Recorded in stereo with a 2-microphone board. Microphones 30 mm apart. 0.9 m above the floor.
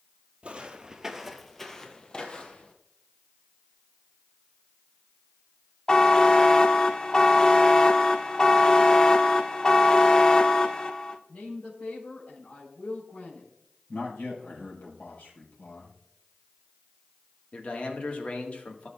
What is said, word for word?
Name the favor, and I will grant it. Not yet, I heard the boss reply. Their diameters range from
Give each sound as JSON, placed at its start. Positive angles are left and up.
{"t": 0.4, "sound": "footsteps", "side_deg": -40, "distance_m": 1.1}
{"t": 5.9, "sound": "a buzzer", "side_deg": 25, "distance_m": 0.6}
{"t": 11.3, "sound": "a woman speaking", "side_deg": 65, "distance_m": 3.5}
{"t": 13.9, "sound": "a man speaking", "side_deg": 75, "distance_m": 5.0}
{"t": 17.5, "sound": "a man speaking", "side_deg": 50, "distance_m": 1.5}